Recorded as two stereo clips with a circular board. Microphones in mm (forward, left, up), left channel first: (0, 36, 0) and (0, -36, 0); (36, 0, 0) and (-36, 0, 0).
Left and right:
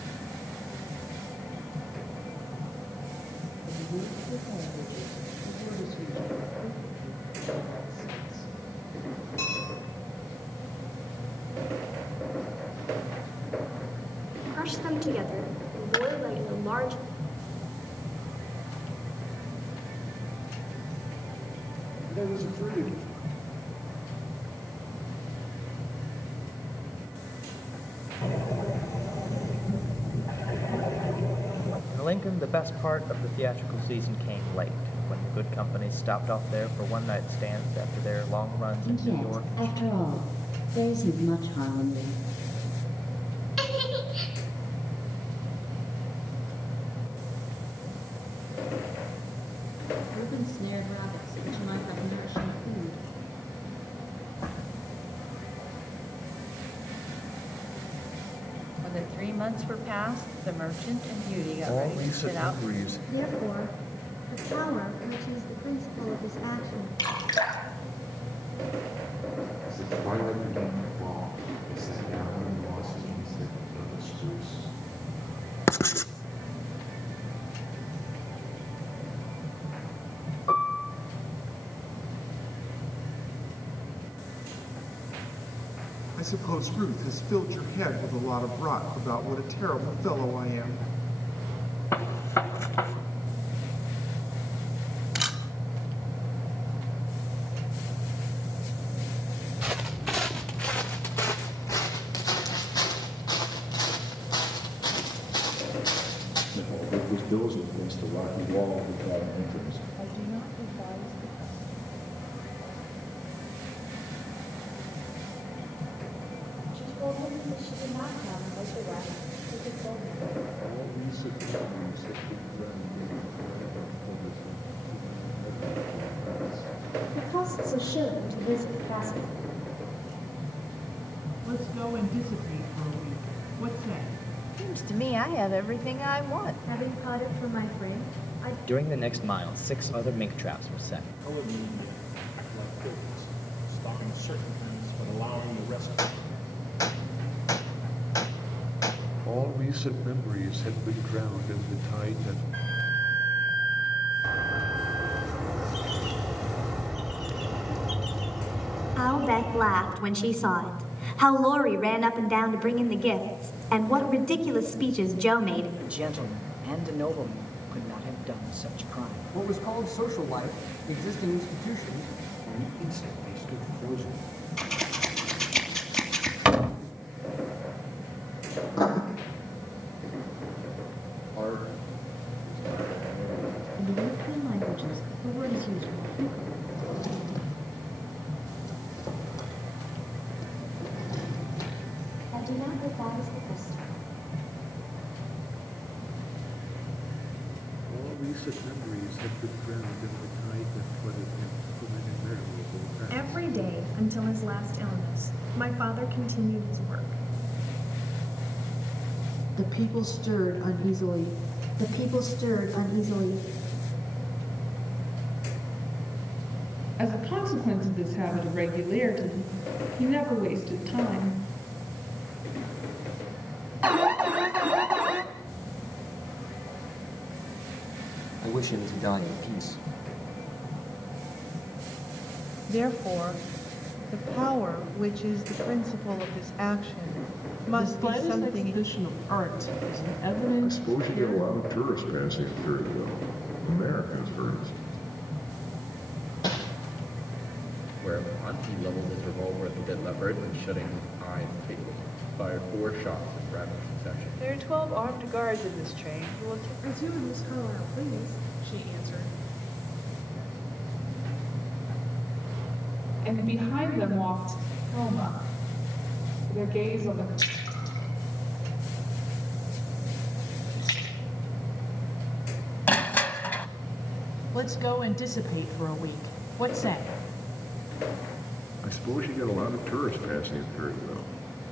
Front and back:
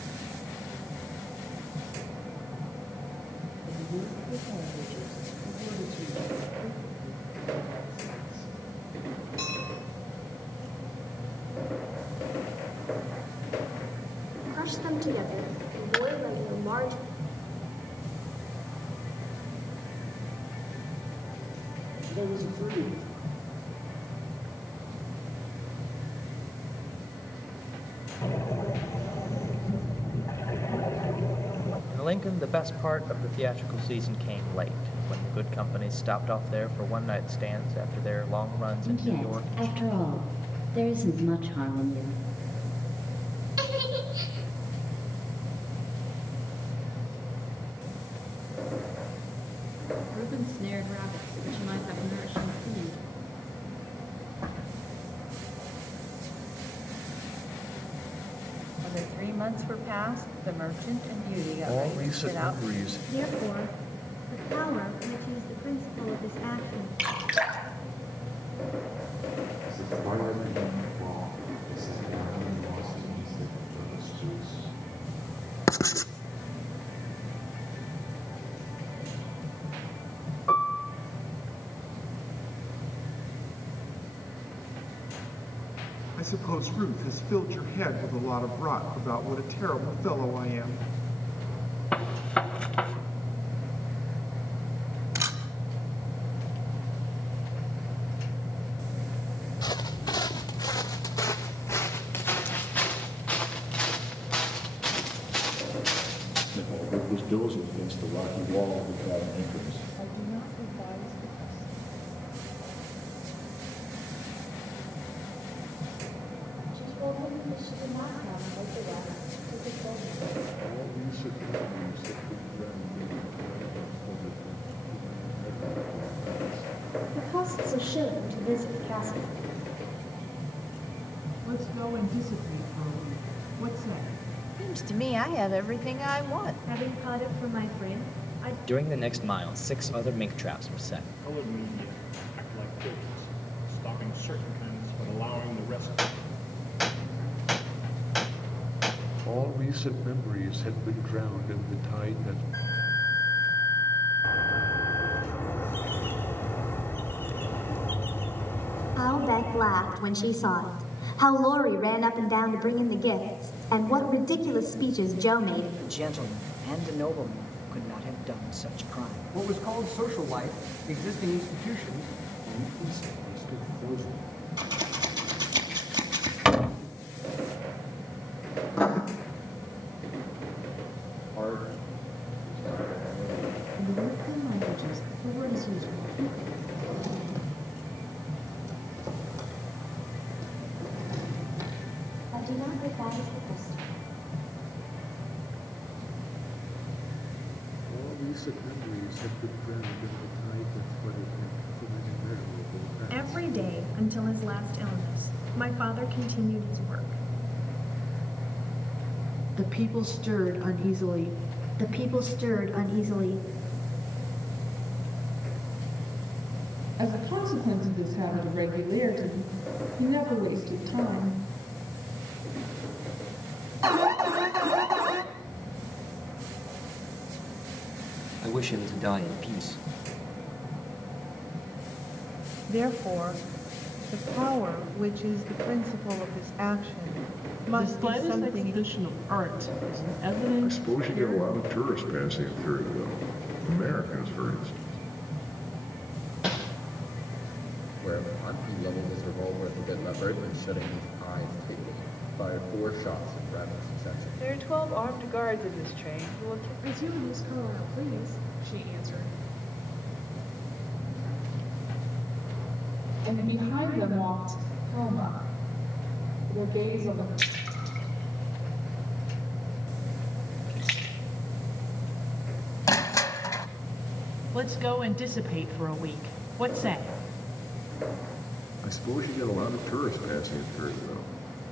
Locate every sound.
3.7 s a woman speaking: 120° left, 9 m; by 8.5 s 105° left, 9.5 m
9.4 s a bell: 145° left, 10 m
14.5 s a woman speaking: 170° right, 3 m
15.9 s a clap: 85° left, 3.5 m
22.1 s a man speaking: 170° left, 5 m
28.2 s breathing: 50° left, 2 m
31.9 s a man speaking: 70° left, 0.9 m
38.9 s a woman speaking: 115° left, 5 m
43.6 s a giggle: 175° left, 3.5 m
50.1 s a woman speaking: 115° left, 4.5 m
52.4 s a drawer: 140° left, 5.5 m
58.8 s a woman speaking: 155° right, 1.3 m
61.6 s a man speaking: 110° left, 1.2 m
63.1 s a woman speaking: 55° left, 3 m
67.0 s dripping: 110° left, 3.5 m
69.7 s a man speaking: 175° left, 6 m
75.7 s writing: 40° left, 0.5 m
80.5 s a piano: 80° left, 4 m
86.2 s a man speaking: 50° left, 2.5 m
91.9 s a gunshot: 70° left, 1.5 m
95.2 s a camera shutter: 170° right, 1.6 m
99.6 s footsteps: 10° right, 1.8 m; by 106.4 s 90° left, 5 m
106.5 s a man speaking: 95° left, 8 m
110.0 s a woman speaking: 35° left, 1.9 m
116.7 s a woman speaking: straight behind, 8 m
120.6 s a man speaking: 75° left, 6 m
127.2 s a woman speaking: 120° left, 8.5 m
131.4 s a woman speaking: 155° right, 3 m
134.6 s a woman speaking: 75° left, 0.9 m
136.7 s a woman speaking: 135° left, 3.5 m
138.7 s a man speaking: 80° left, 0.9 m
141.2 s a man speaking: 60° left, 4.5 m
146.0 s a gunshot: 90° left, 1.3 m
149.2 s a man speaking: 135° right, 1.3 m
152.5 s a flute: 35° left, 2.5 m
154.2 s a bird: 5° right, 1.5 m
159.0 s a woman speaking: 10° left, 3 m
165.8 s a man speaking: 110° right, 0.9 m
169.3 s a man speaking: 110° left, 2.5 m
172.4 s a man speaking: 170° left, 5.5 m
174.6 s scissors: 175° left, 3 m
176.4 s a door slam: 130° right, 1.0 m
178.8 s writing: 80° left, 7 m
181.3 s a man speaking: 80° left, 8.5 m
183.8 s a woman speaking: 155° right, 3 m
186.6 s a drawer: 135° left, 6 m
192.3 s a woman speaking: 135° left, 9.5 m
197.9 s a man speaking: 20° left, 3 m
203.1 s a woman speaking: 125° right, 1.9 m
209.6 s a woman speaking: 110° left, 3 m
211.8 s a woman speaking: 115° left, 3.5 m
217.0 s a woman speaking: 165° right, 5.5 m
223.8 s an alarm: 155° right, 1.4 m
228.4 s a man speaking: 95° left, 1.6 m
232.7 s a woman speaking: 160° left, 1.6 m
237.7 s a woman speaking: 130° left, 2.5 m
240.6 s a man speaking: 85° left, 4.5 m
246.4 s crumpling: 100° left, 8.5 m
248.0 s a man speaking: 25° left, 4 m
254.4 s a woman speaking: 35° right, 1.5 m
256.8 s a woman speaking: 160° left, 3.5 m
263.2 s a woman speaking: 175° left, 9.5 m
267.4 s a splash: 85° left, 5 m
272.9 s crushing: 30° left, 0.8 m
274.5 s a woman speaking: 115° left, 1.9 m
278.8 s a man speaking: 30° left, 3 m